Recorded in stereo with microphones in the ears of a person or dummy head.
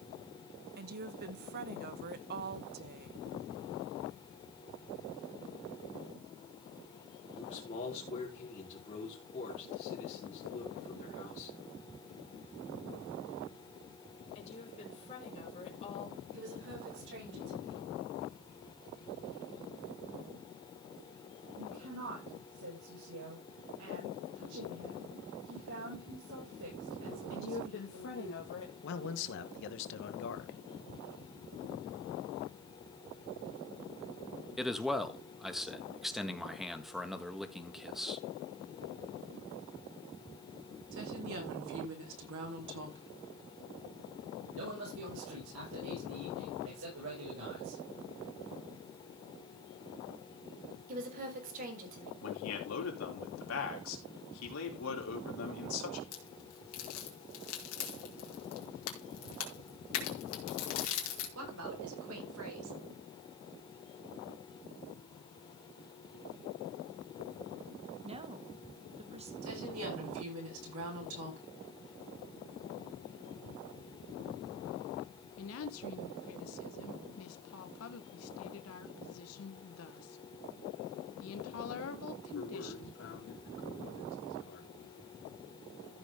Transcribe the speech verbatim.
and you have been fretting over it all day. From small square canes of rose quartz the citizens look from their house. And you have been fretting over it all. He was a perfect stranger to me. You cannot, said Soussio, and, touching him, he found himself fixed as and you have been fretting over it. While one slept, the other stood on guard. It is well, I said, extending my hand for another licking kiss. Set in the oven for you minutes to brown on top. No one must be on the streets after eight in the evening, except the regular guards. He was a perfect stranger to me. When he had loaded them with the bags, he laid wood over them in such a... Walkabout is a quaint phrase. No. Set in the oven a few minutes to brown on top. In answering your criticism, Miss Paul publicly stated our position thus. The intolerable condition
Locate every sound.
0.8 s a woman speaking: 55° right (ahead or behind), 1.1 m
7.4 s a man speaking: 30° left (ahead or behind), 4 m
14.3 s a woman speaking: 35° left (ahead or behind), 5 m
16.3 s a woman speaking: 70° right (ahead or behind), 9.5 m
21.6 s a woman speaking: 75° right (ahead or behind), 6.5 m
27.3 s a woman speaking: 65° left (ahead or behind), 2.0 m
28.8 s a man speaking: 65° left (ahead or behind), 1.0 m
34.6 s a man speaking: centre (ahead or behind), 1.5 m
40.9 s a woman speaking: 70° right (ahead or behind), 3.5 m
44.5 s a man speaking: 85° right, 6.5 m
50.9 s a woman speaking: 45° right (ahead or behind), 4 m
52.2 s a man speaking: 85° left, 3.5 m
56.1 s a crack: 80° left, 3 m
61.4 s a woman speaking: 80° right, 4.5 m
68.0 s a woman speaking: 30° right (ahead or behind), 1.7 m
69.4 s a woman speaking: 85° right, 10 m
75.4 s a woman speaking: 75° left (ahead or behind), 1.2 m
82.3 s a man speaking: 75° left (ahead or behind), 3.5 m